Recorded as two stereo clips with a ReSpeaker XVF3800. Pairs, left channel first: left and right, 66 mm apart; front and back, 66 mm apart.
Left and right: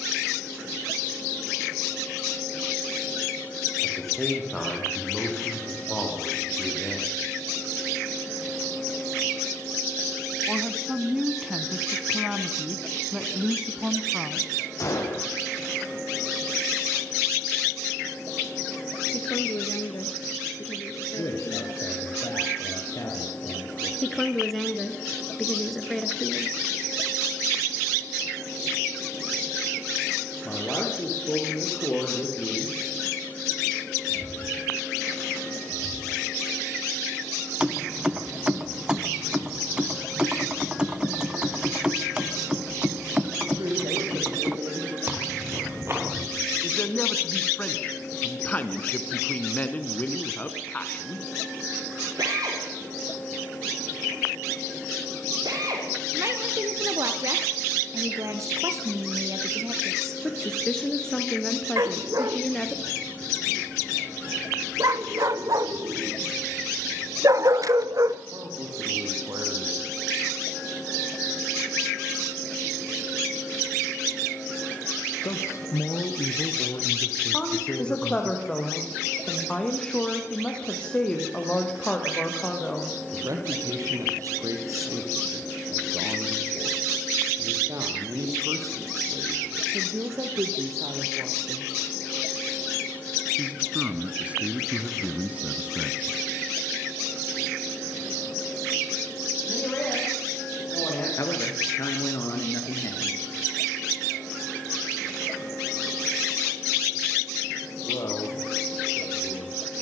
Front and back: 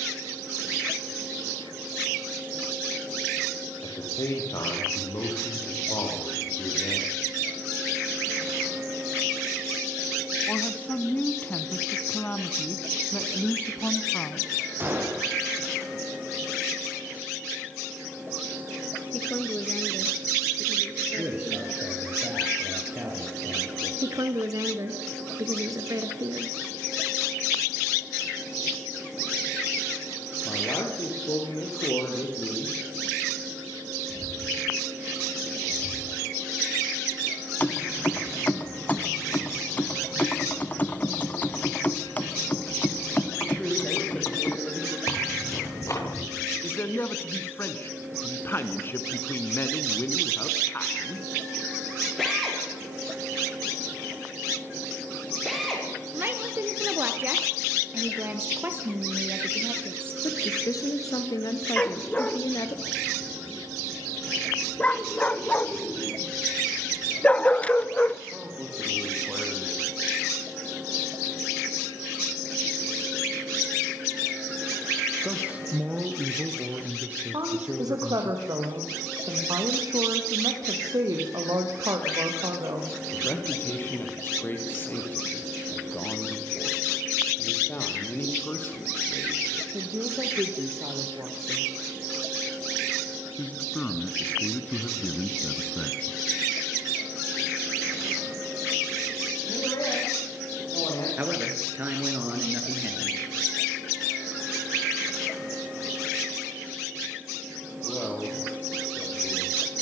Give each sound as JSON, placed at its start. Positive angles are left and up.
{"t": 3.8, "sound": "a man speaking", "azimuth_deg": 5, "distance_m": 6.0}
{"t": 10.5, "sound": "a woman speaking", "azimuth_deg": -20, "distance_m": 1.5}
{"t": 14.8, "sound": "a gunshot", "azimuth_deg": 125, "distance_m": 6.5}
{"t": 19.1, "sound": "a woman speaking", "azimuth_deg": 60, "distance_m": 2.5}
{"t": 21.2, "sound": "a man speaking", "azimuth_deg": 120, "distance_m": 4.0}
{"t": 24.0, "sound": "a woman speaking", "azimuth_deg": 175, "distance_m": 2.5}
{"t": 30.4, "sound": "a man speaking", "azimuth_deg": 25, "distance_m": 5.0}
{"t": 34.1, "sound": "footsteps", "azimuth_deg": -170, "distance_m": 1.0}
{"t": 37.6, "sound": "keys jangling", "azimuth_deg": -25, "distance_m": 0.8}
{"t": 43.6, "sound": "a man speaking", "azimuth_deg": -85, "distance_m": 7.5}
{"t": 45.1, "sound": "tearing paper", "azimuth_deg": -40, "distance_m": 4.5}
{"t": 46.6, "sound": "a man speaking", "azimuth_deg": 35, "distance_m": 2.0}
{"t": 52.2, "sound": "a drill", "azimuth_deg": -90, "distance_m": 6.0}
{"t": 56.1, "sound": "a woman speaking", "azimuth_deg": -125, "distance_m": 3.0}
{"t": 60.2, "sound": "a woman speaking", "azimuth_deg": 10, "distance_m": 2.5}
{"t": 61.8, "sound": "a dog barking", "azimuth_deg": -70, "distance_m": 0.9}
{"t": 68.3, "sound": "a man speaking", "azimuth_deg": -115, "distance_m": 6.0}
{"t": 75.2, "sound": "a man speaking", "azimuth_deg": 120, "distance_m": 2.5}
{"t": 77.3, "sound": "a woman speaking", "azimuth_deg": 165, "distance_m": 5.5}
{"t": 83.1, "sound": "a man speaking", "azimuth_deg": -60, "distance_m": 4.0}
{"t": 89.7, "sound": "a woman speaking", "azimuth_deg": -130, "distance_m": 4.0}
{"t": 93.4, "sound": "a man speaking", "azimuth_deg": -40, "distance_m": 1.5}
{"t": 99.5, "sound": "a man speaking", "azimuth_deg": 35, "distance_m": 9.0}
{"t": 101.2, "sound": "a man speaking", "azimuth_deg": 125, "distance_m": 4.0}
{"t": 107.8, "sound": "a man speaking", "azimuth_deg": 85, "distance_m": 4.5}